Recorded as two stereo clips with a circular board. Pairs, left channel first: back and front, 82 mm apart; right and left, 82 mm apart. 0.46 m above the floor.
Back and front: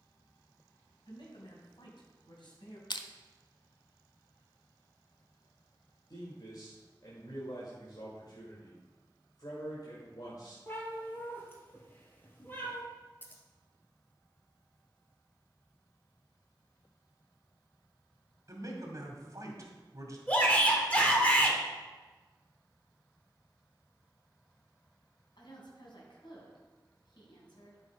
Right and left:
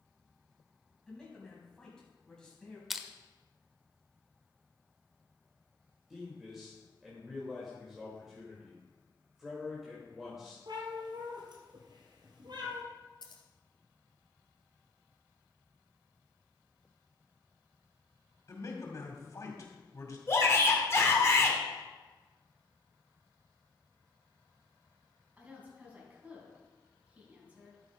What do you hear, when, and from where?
1.1 s a man speaking: 170° right, 3 m
2.9 s crushing: 175° left, 0.6 m
6.1 s a man speaking: 175° left, 1.9 m
10.7 s a cat meowing: 115° left, 2.5 m
13.2 s scissors: 115° right, 1.6 m
18.5 s a man speaking: 45° right, 2 m
20.3 s a shout: 120° right, 1.5 m
25.4 s a woman speaking: 160° left, 3.5 m